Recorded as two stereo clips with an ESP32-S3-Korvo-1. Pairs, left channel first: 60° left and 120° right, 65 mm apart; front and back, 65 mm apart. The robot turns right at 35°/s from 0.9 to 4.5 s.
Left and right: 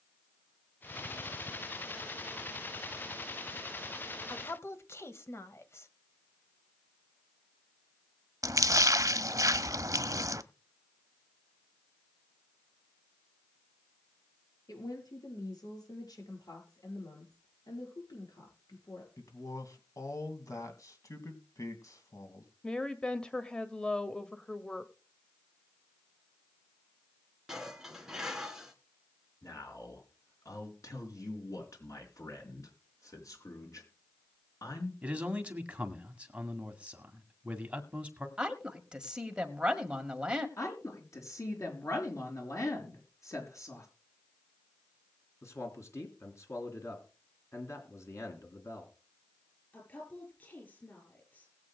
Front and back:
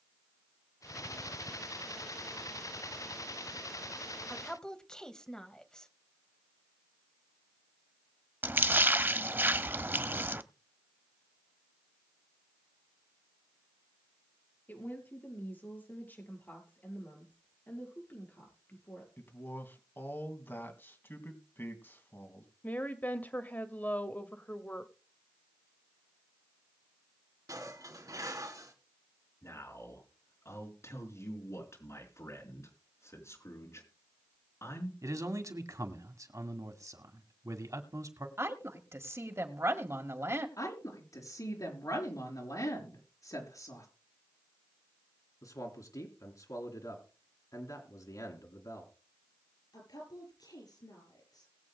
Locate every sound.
4.3 s a woman speaking: 65° left, 1.4 m; by 5.9 s 75° left, 1.4 m
8.4 s a splash: 125° right, 0.6 m
14.7 s a woman speaking: 60° left, 6.5 m
19.2 s a man speaking: 50° left, 2.5 m
22.6 s a woman speaking: straight ahead, 1.3 m
27.5 s dishes clattering: 155° left, 2.5 m
29.4 s a man speaking: 40° left, 5 m
35.0 s a man speaking: 170° left, 2 m
38.4 s a woman speaking: 165° left, 2.0 m
40.6 s a woman speaking: 25° left, 5.5 m
45.4 s a man speaking: 20° left, 3 m
49.7 s a woman speaking: 5° right, 7.5 m